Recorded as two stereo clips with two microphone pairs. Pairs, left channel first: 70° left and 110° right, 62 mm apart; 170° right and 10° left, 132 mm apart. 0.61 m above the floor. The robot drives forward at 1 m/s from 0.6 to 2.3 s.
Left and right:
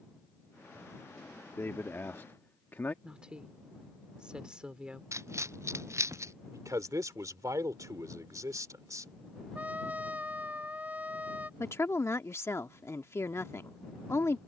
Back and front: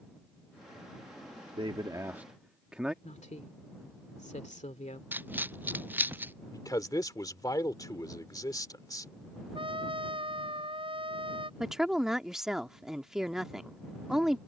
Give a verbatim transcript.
David asked, "Can I?" "Naughty," said Silvio. Because this was vital to his existence. But trouble not yourself, and fear nothing. Only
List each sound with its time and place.
1.6 s a man speaking: 35° left; by 2.9 s 85° left
3.0 s a woman speaking: straight behind
5.1 s a dropped coin: 70° right
6.5 s a man speaking: 110° right
9.6 s a trumpet: 45° right
11.6 s a woman speaking: 95° left